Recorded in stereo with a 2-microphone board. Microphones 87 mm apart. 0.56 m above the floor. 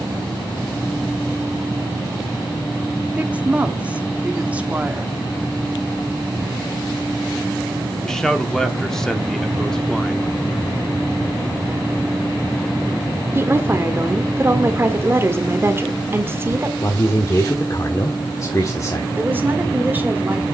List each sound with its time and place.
3.2 s a woman speaking: 15° right (ahead or behind), 1.0 m
8.0 s a man speaking: 5° left (ahead or behind), 0.9 m
13.3 s a woman speaking: 25° right (ahead or behind), 1.5 m
16.8 s a man speaking: 40° left (ahead or behind), 1.3 m
19.2 s a woman speaking: 20° right (ahead or behind), 1.7 m